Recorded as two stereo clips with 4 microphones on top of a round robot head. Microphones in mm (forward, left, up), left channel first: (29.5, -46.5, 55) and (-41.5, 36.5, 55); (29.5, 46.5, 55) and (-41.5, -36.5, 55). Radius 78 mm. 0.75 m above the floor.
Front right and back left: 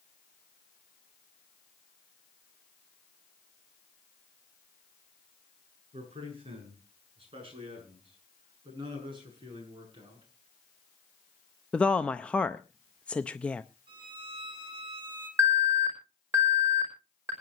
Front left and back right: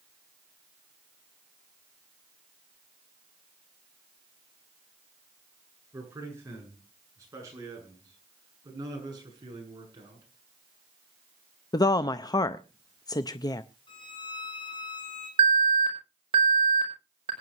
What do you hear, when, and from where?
5.9 s a man speaking: 165° left, 8.5 m; by 10.3 s straight behind, 7.5 m
11.7 s a woman speaking: 25° left, 0.6 m
13.9 s a violin: 90° left, 3.5 m
15.4 s an alarm: 165° right, 5 m